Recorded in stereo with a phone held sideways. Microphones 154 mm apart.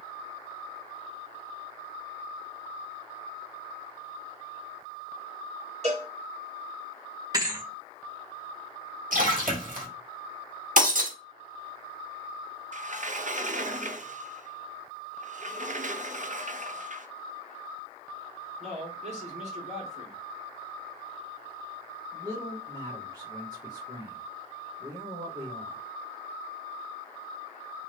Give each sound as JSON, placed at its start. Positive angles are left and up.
{"t": 5.8, "sound": "a cowbell", "side_deg": -45, "distance_m": 2.0}
{"t": 7.3, "sound": "a thud", "side_deg": -25, "distance_m": 1.7}
{"t": 9.1, "sound": "a splash", "side_deg": -60, "distance_m": 1.8}
{"t": 10.8, "sound": "breaking glass", "side_deg": -60, "distance_m": 1.7}
{"t": 12.7, "sound": "a sliding door", "side_deg": -55, "distance_m": 0.5}
{"t": 18.6, "sound": "a man speaking", "side_deg": -50, "distance_m": 2.0}
{"t": 22.1, "sound": "a man speaking", "side_deg": -30, "distance_m": 2.0}